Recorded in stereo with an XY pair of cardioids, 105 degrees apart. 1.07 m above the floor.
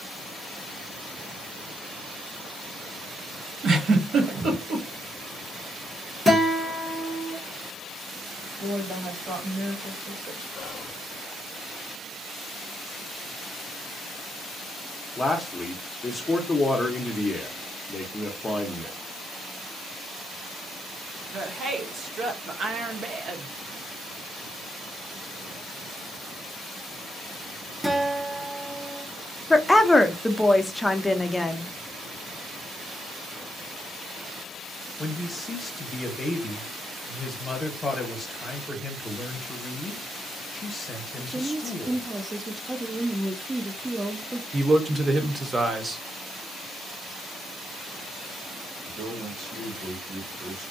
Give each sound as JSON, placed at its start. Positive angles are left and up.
{"t": 3.6, "sound": "a giggle", "azimuth_deg": -50, "distance_m": 1.1}
{"t": 6.3, "sound": "a guitar", "azimuth_deg": -10, "distance_m": 0.8}
{"t": 8.6, "sound": "a woman speaking", "azimuth_deg": -65, "distance_m": 1.4}
{"t": 10.6, "sound": "whispering", "azimuth_deg": 50, "distance_m": 0.6}
{"t": 15.2, "sound": "a man speaking", "azimuth_deg": 25, "distance_m": 0.7}
{"t": 21.3, "sound": "a woman speaking", "azimuth_deg": -50, "distance_m": 0.7}
{"t": 27.8, "sound": "a guitar", "azimuth_deg": -10, "distance_m": 0.7}
{"t": 29.5, "sound": "a woman speaking", "azimuth_deg": 10, "distance_m": 0.5}
{"t": 35.0, "sound": "a man speaking", "azimuth_deg": 25, "distance_m": 1.0}
{"t": 41.2, "sound": "a woman speaking", "azimuth_deg": -20, "distance_m": 0.6}
{"t": 44.5, "sound": "a man speaking", "azimuth_deg": -25, "distance_m": 0.7}
{"t": 48.9, "sound": "a man speaking", "azimuth_deg": -65, "distance_m": 1.3}